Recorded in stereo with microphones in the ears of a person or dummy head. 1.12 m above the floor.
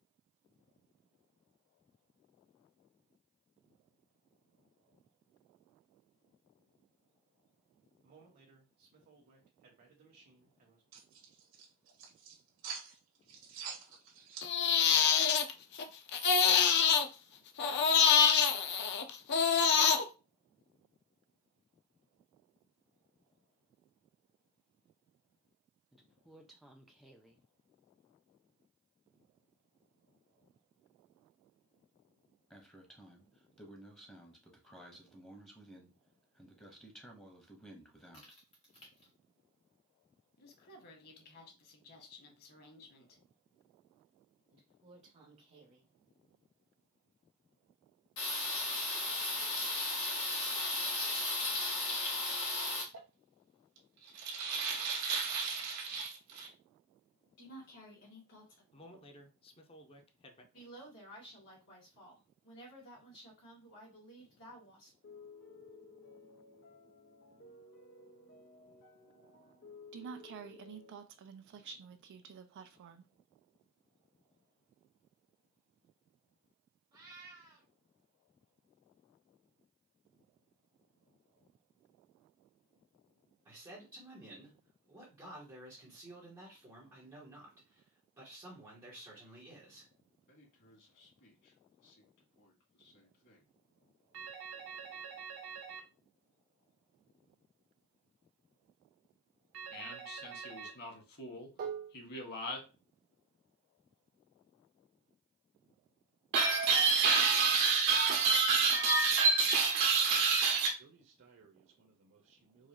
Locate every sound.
8.0 s a man speaking: 50° right (ahead or behind), 1.5 m
10.9 s tearing paper: 65° right (ahead or behind), 1.3 m
14.4 s a baby crying: 60° left (ahead or behind), 0.6 m
25.9 s a woman speaking: centre (ahead or behind), 0.5 m
32.5 s a man speaking: 10° left (ahead or behind), 0.8 m
38.1 s a crack: 30° left (ahead or behind), 1.1 m
40.4 s a woman speaking: 55° left (ahead or behind), 1.4 m
44.5 s a woman speaking: 40° right (ahead or behind), 1.1 m
48.2 s frying: 70° left (ahead or behind), 2.0 m
52.9 s crumpling: 75° right (ahead or behind), 1.5 m
57.4 s a woman speaking: 50° left (ahead or behind), 1.6 m
58.7 s a man speaking: 30° left (ahead or behind), 0.7 m
60.5 s a woman speaking: 65° left (ahead or behind), 2.5 m
65.0 s a piano: 55° left (ahead or behind), 1.0 m
69.9 s a woman speaking: 70° right (ahead or behind), 0.6 m
76.9 s a cat meowing: 25° right (ahead or behind), 1.3 m
83.5 s a man speaking: 20° right (ahead or behind), 1.2 m
90.2 s a man speaking: 65° left (ahead or behind), 2 m
94.1 s a phone ringing: 70° right (ahead or behind), 1.1 m
99.7 s a man speaking: 55° left (ahead or behind), 1.4 m
101.6 s dishes clattering: 50° right (ahead or behind), 0.6 m
106.3 s breaking glass: 60° right (ahead or behind), 0.9 m
110.8 s a man speaking: 60° right (ahead or behind), 0.9 m